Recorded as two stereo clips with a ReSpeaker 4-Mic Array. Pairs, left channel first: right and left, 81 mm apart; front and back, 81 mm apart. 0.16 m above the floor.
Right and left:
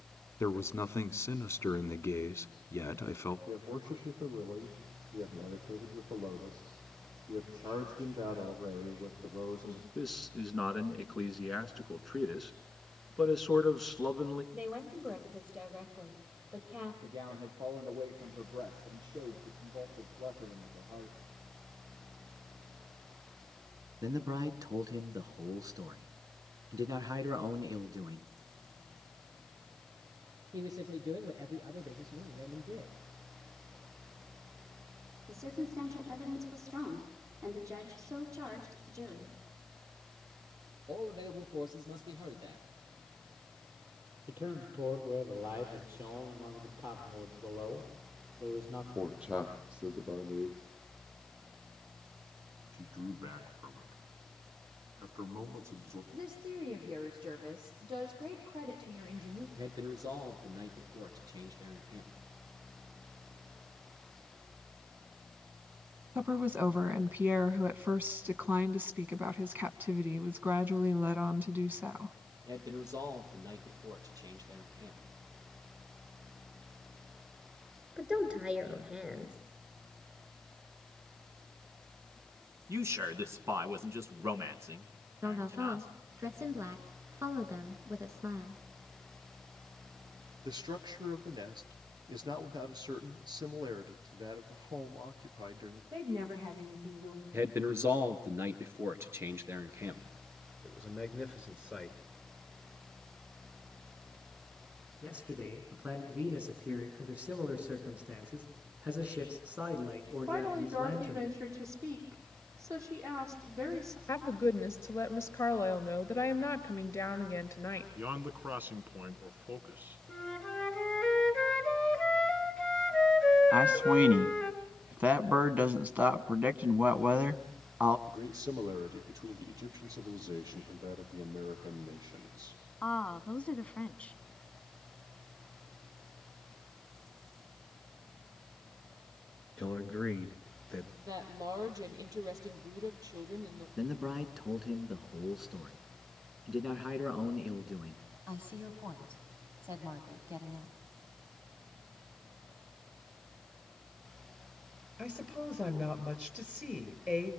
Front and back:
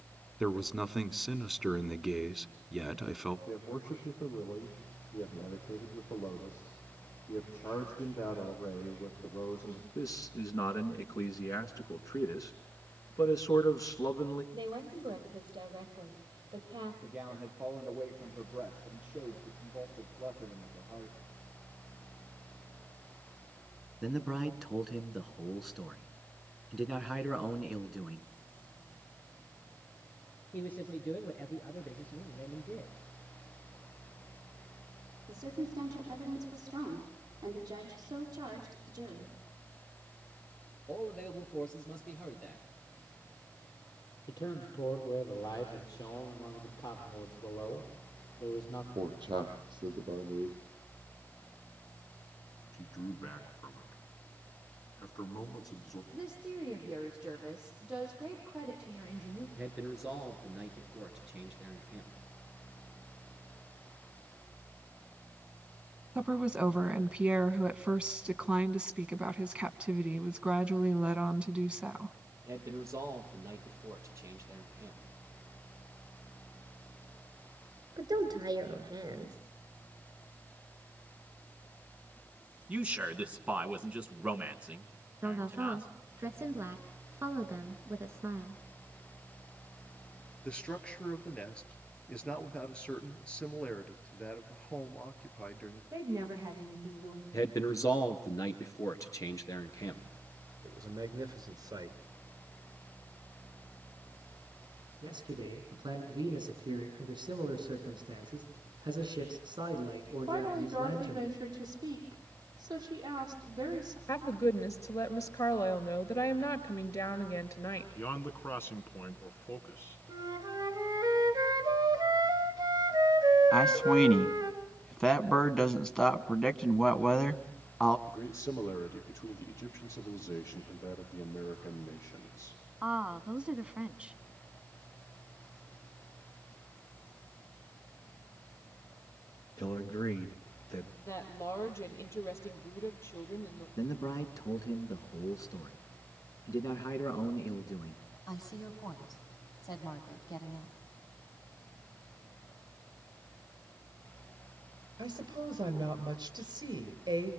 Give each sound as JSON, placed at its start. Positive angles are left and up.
{"t": 0.4, "sound": "a man speaking", "azimuth_deg": -95, "distance_m": 1.2}
{"t": 3.5, "sound": "a man speaking", "azimuth_deg": 55, "distance_m": 6.0}
{"t": 9.9, "sound": "a man speaking", "azimuth_deg": 0, "distance_m": 2.0}
{"t": 14.5, "sound": "a woman speaking", "azimuth_deg": 155, "distance_m": 5.0}
{"t": 17.0, "sound": "a man speaking", "azimuth_deg": 105, "distance_m": 3.0}
{"t": 24.0, "sound": "a man speaking", "azimuth_deg": 90, "distance_m": 1.8}
{"t": 30.5, "sound": "a man speaking", "azimuth_deg": 65, "distance_m": 3.0}
{"t": 35.3, "sound": "a woman speaking", "azimuth_deg": 140, "distance_m": 8.5}
{"t": 40.9, "sound": "a man speaking", "azimuth_deg": 80, "distance_m": 4.0}
{"t": 44.3, "sound": "a man speaking", "azimuth_deg": 35, "distance_m": 5.5}
{"t": 49.0, "sound": "a man speaking", "azimuth_deg": 165, "distance_m": 6.0}
{"t": 52.7, "sound": "a man speaking", "azimuth_deg": 40, "distance_m": 7.0}
{"t": 56.1, "sound": "a woman speaking", "azimuth_deg": 100, "distance_m": 6.0}
{"t": 59.6, "sound": "a man speaking", "azimuth_deg": 100, "distance_m": 3.0}
{"t": 66.2, "sound": "a woman speaking", "azimuth_deg": 120, "distance_m": 1.3}
{"t": 72.5, "sound": "a man speaking", "azimuth_deg": 125, "distance_m": 4.5}
{"t": 78.0, "sound": "a woman speaking", "azimuth_deg": 165, "distance_m": 2.5}
{"t": 82.7, "sound": "a man speaking", "azimuth_deg": 115, "distance_m": 1.8}
{"t": 85.2, "sound": "a woman speaking", "azimuth_deg": 130, "distance_m": 2.0}
{"t": 90.5, "sound": "a man speaking", "azimuth_deg": 75, "distance_m": 2.5}
{"t": 95.9, "sound": "a woman speaking", "azimuth_deg": 120, "distance_m": 9.5}
{"t": 97.3, "sound": "a man speaking", "azimuth_deg": 40, "distance_m": 2.5}
{"t": 100.6, "sound": "a man speaking", "azimuth_deg": 170, "distance_m": 2.5}
{"t": 105.0, "sound": "a man speaking", "azimuth_deg": 160, "distance_m": 8.0}
{"t": 110.3, "sound": "a woman speaking", "azimuth_deg": 145, "distance_m": 7.0}
{"t": 114.1, "sound": "a woman speaking", "azimuth_deg": -35, "distance_m": 3.0}
{"t": 118.0, "sound": "a man speaking", "azimuth_deg": 40, "distance_m": 1.4}
{"t": 120.1, "sound": "a flute", "azimuth_deg": -175, "distance_m": 2.0}
{"t": 123.5, "sound": "a man speaking", "azimuth_deg": 65, "distance_m": 1.0}
{"t": 128.1, "sound": "a man speaking", "azimuth_deg": 50, "distance_m": 5.5}
{"t": 132.8, "sound": "a woman speaking", "azimuth_deg": -130, "distance_m": 1.0}
{"t": 139.6, "sound": "a man speaking", "azimuth_deg": -10, "distance_m": 2.0}
{"t": 141.1, "sound": "a woman speaking", "azimuth_deg": 50, "distance_m": 4.0}
{"t": 143.8, "sound": "a man speaking", "azimuth_deg": 5, "distance_m": 2.0}
{"t": 148.3, "sound": "a woman speaking", "azimuth_deg": 35, "distance_m": 6.0}
{"t": 155.0, "sound": "a woman speaking", "azimuth_deg": 160, "distance_m": 3.5}